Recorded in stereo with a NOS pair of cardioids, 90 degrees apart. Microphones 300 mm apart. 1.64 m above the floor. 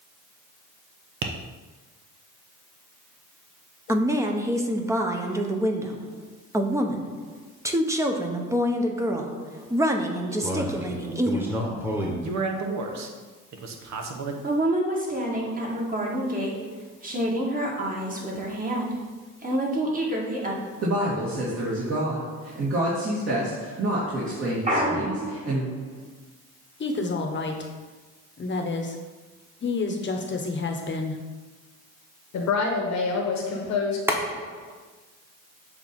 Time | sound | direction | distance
1.2 | tapping | 45° right | 0.9 m
3.9 | a woman speaking | 10° right | 0.9 m
10.4 | a man speaking | 5° right | 1.4 m
12.2 | a man speaking | 65° right | 1.1 m
14.4 | a woman speaking | 30° right | 1.8 m
20.8 | a woman speaking | 45° right | 2 m
24.7 | a clunk | 25° right | 1.8 m
26.8 | a woman speaking | 40° left | 1.0 m
32.3 | a woman speaking | 65° left | 1.2 m
34.1 | boiling | 10° right | 1.3 m